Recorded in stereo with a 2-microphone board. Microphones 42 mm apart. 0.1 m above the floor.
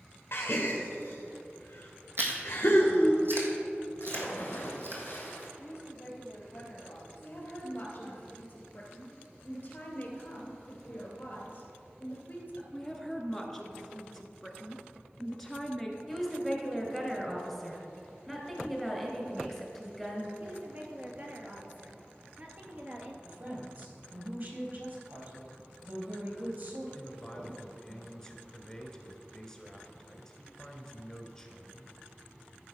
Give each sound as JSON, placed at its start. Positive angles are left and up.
{"t": 0.3, "sound": "a gasp", "side_deg": 55, "distance_m": 3.0}
{"t": 2.2, "sound": "chewing", "side_deg": -55, "distance_m": 1.6}
{"t": 4.0, "sound": "a splash", "side_deg": 55, "distance_m": 3.0}
{"t": 5.6, "sound": "a woman speaking", "side_deg": 55, "distance_m": 3.0}
{"t": 7.2, "sound": "a woman speaking", "side_deg": 40, "distance_m": 2.5}
{"t": 12.7, "sound": "a woman speaking", "side_deg": 5, "distance_m": 1.2}
{"t": 16.1, "sound": "a woman speaking", "side_deg": -10, "distance_m": 1.5}
{"t": 20.4, "sound": "a woman speaking", "side_deg": -40, "distance_m": 1.6}
{"t": 23.2, "sound": "a woman speaking", "side_deg": -55, "distance_m": 3.0}
{"t": 26.9, "sound": "a man speaking", "side_deg": 15, "distance_m": 1.1}